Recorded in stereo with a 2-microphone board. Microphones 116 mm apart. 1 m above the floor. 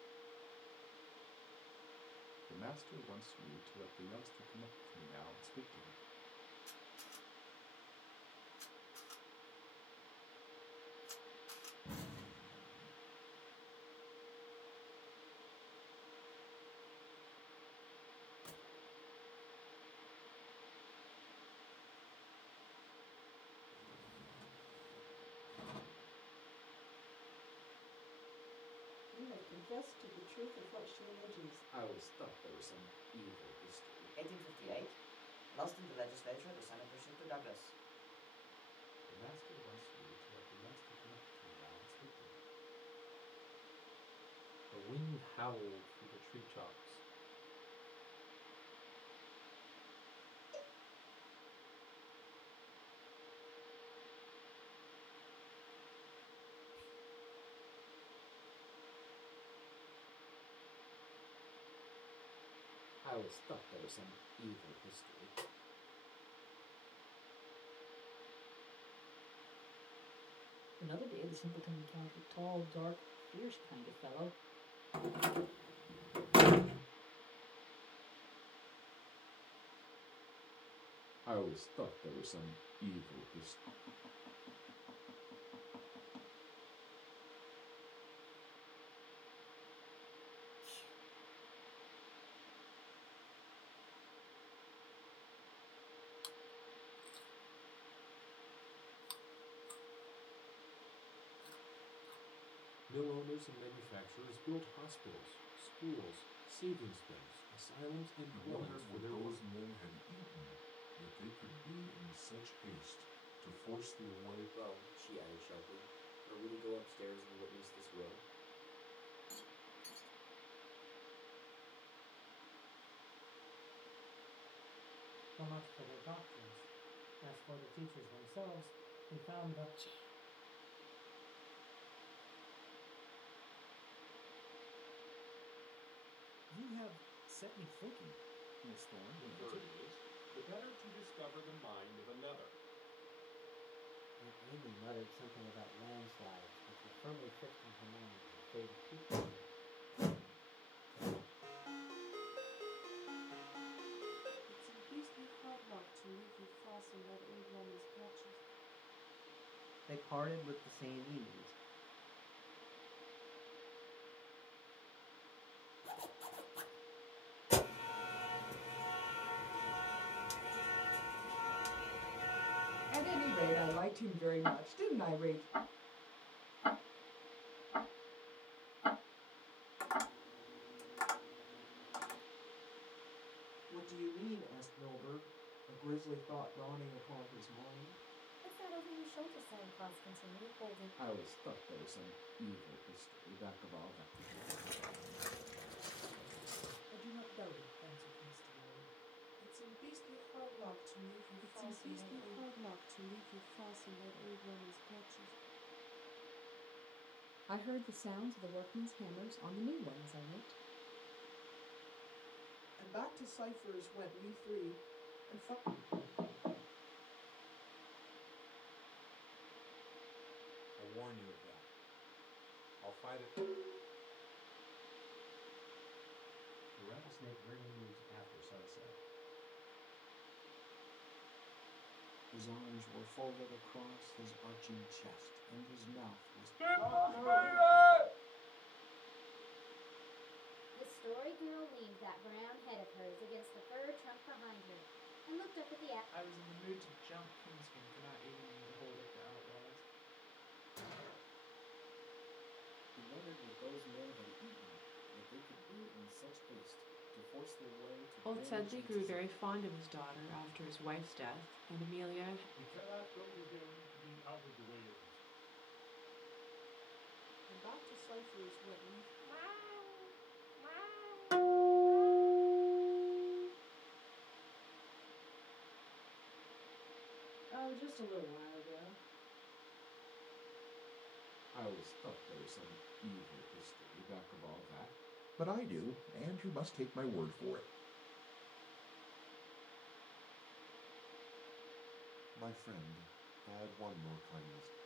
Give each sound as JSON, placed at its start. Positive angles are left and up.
{"t": 2.5, "sound": "a man speaking", "side_deg": 10, "distance_m": 0.7}
{"t": 6.7, "sound": "a camera shutter", "side_deg": 25, "distance_m": 1.6}
{"t": 11.8, "sound": "an explosion", "side_deg": 15, "distance_m": 1.8}
{"t": 18.4, "sound": "a gunshot", "side_deg": 5, "distance_m": 1.2}
{"t": 23.7, "sound": "a drawer", "side_deg": 40, "distance_m": 1.1}
{"t": 29.1, "sound": "a woman speaking", "side_deg": 60, "distance_m": 2.0}
{"t": 31.7, "sound": "a man speaking", "side_deg": 25, "distance_m": 1.7}
{"t": 34.2, "sound": "a man speaking", "side_deg": 25, "distance_m": 2.5}
{"t": 39.1, "sound": "a man speaking", "side_deg": 50, "distance_m": 1.2}
{"t": 44.7, "sound": "a man speaking", "side_deg": 70, "distance_m": 1.5}
{"t": 50.5, "sound": "a cowbell", "side_deg": 40, "distance_m": 2.0}
{"t": 56.8, "sound": "whispering", "side_deg": 55, "distance_m": 1.9}
{"t": 63.0, "sound": "a man speaking", "side_deg": 45, "distance_m": 0.8}
{"t": 65.4, "sound": "a snare drum", "side_deg": 55, "distance_m": 2.0}
{"t": 70.8, "sound": "a man speaking", "side_deg": -70, "distance_m": 0.8}
{"t": 74.9, "sound": "a door slam", "side_deg": -50, "distance_m": 0.6}
{"t": 81.3, "sound": "a man speaking", "side_deg": -10, "distance_m": 0.6}
{"t": 83.7, "sound": "tapping", "side_deg": 10, "distance_m": 1.1}
{"t": 90.6, "sound": "whispering", "side_deg": 70, "distance_m": 0.8}
{"t": 96.2, "sound": "chewing", "side_deg": 45, "distance_m": 0.6}
{"t": 102.9, "sound": "a man speaking", "side_deg": 50, "distance_m": 0.8}
{"t": 108.3, "sound": "a man speaking", "side_deg": 30, "distance_m": 2.0}
{"t": 114.5, "sound": "a man speaking", "side_deg": 60, "distance_m": 2.0}
{"t": 119.3, "sound": "a rattle", "side_deg": 20, "distance_m": 2.0}
{"t": 125.4, "sound": "a man speaking", "side_deg": -45, "distance_m": 0.8}
{"t": 129.8, "sound": "whispering", "side_deg": 50, "distance_m": 0.6}
{"t": 136.5, "sound": "a man speaking", "side_deg": -60, "distance_m": 0.5}
{"t": 139.2, "sound": "a man speaking", "side_deg": -35, "distance_m": 0.8}
{"t": 144.2, "sound": "a man speaking", "side_deg": 30, "distance_m": 0.9}
{"t": 149.1, "sound": "a whoosh", "side_deg": 25, "distance_m": 0.8}
{"t": 151.4, "sound": "a ringtone", "side_deg": -25, "distance_m": 1.0}
{"t": 154.5, "sound": "a woman speaking", "side_deg": 20, "distance_m": 2.5}
{"t": 159.9, "sound": "a man speaking", "side_deg": -15, "distance_m": 0.5}
{"t": 165.8, "sound": "a zipper", "side_deg": 55, "distance_m": 0.6}
{"t": 167.5, "sound": "an alarm", "side_deg": 65, "distance_m": 1.0}
{"t": 172.9, "sound": "a woman speaking", "side_deg": 5, "distance_m": 1.7}
{"t": 174.4, "sound": "ticking", "side_deg": 55, "distance_m": 1.7}
{"t": 179.8, "sound": "tapping", "side_deg": 30, "distance_m": 1.7}
{"t": 183.7, "sound": "a woman speaking", "side_deg": 25, "distance_m": 1.5}
{"t": 188.4, "sound": "a woman speaking", "side_deg": 15, "distance_m": 1.5}
{"t": 191.0, "sound": "a man speaking", "side_deg": -35, "distance_m": 0.8}
{"t": 194.1, "sound": "footsteps", "side_deg": 15, "distance_m": 1.2}
{"t": 196.9, "sound": "a woman speaking", "side_deg": -70, "distance_m": 1.2}
{"t": 199.4, "sound": "a woman speaking", "side_deg": 25, "distance_m": 2.0}
{"t": 201.4, "sound": "a woman speaking", "side_deg": -25, "distance_m": 0.5}
{"t": 207.5, "sound": "a woman speaking", "side_deg": -50, "distance_m": 0.7}
{"t": 212.8, "sound": "a woman speaking", "side_deg": 50, "distance_m": 2.0}
{"t": 215.7, "sound": "knocking", "side_deg": -70, "distance_m": 0.9}
{"t": 220.8, "sound": "a man speaking", "side_deg": 5, "distance_m": 1.4}
{"t": 223.4, "sound": "a snare drum", "side_deg": -50, "distance_m": 0.8}
{"t": 226.8, "sound": "a man speaking", "side_deg": 0, "distance_m": 1.4}
{"t": 232.3, "sound": "a man speaking", "side_deg": 30, "distance_m": 1.2}
{"t": 236.6, "sound": "a shout", "side_deg": 10, "distance_m": 1.3}
{"t": 240.8, "sound": "a woman speaking", "side_deg": 40, "distance_m": 0.7}
{"t": 246.1, "sound": "a woman speaking", "side_deg": 10, "distance_m": 1.2}
{"t": 250.8, "sound": "a gunshot", "side_deg": 30, "distance_m": 0.9}
{"t": 253.0, "sound": "a man speaking", "side_deg": -35, "distance_m": 0.9}
{"t": 258.2, "sound": "a woman speaking", "side_deg": -5, "distance_m": 0.9}
{"t": 262.6, "sound": "a man speaking", "side_deg": 55, "distance_m": 1.4}
{"t": 267.5, "sound": "a woman speaking", "side_deg": 45, "distance_m": 1.0}
{"t": 269.2, "sound": "a cat meowing", "side_deg": -25, "distance_m": 0.8}
{"t": 271.3, "sound": "a guitar", "side_deg": -30, "distance_m": 0.8}
{"t": 277.5, "sound": "a woman speaking", "side_deg": 50, "distance_m": 1.3}
{"t": 281.5, "sound": "a man speaking", "side_deg": 5, "distance_m": 1.7}
{"t": 285.4, "sound": "a man speaking", "side_deg": -5, "distance_m": 0.5}
{"t": 292.4, "sound": "a man speaking", "side_deg": -35, "distance_m": 0.5}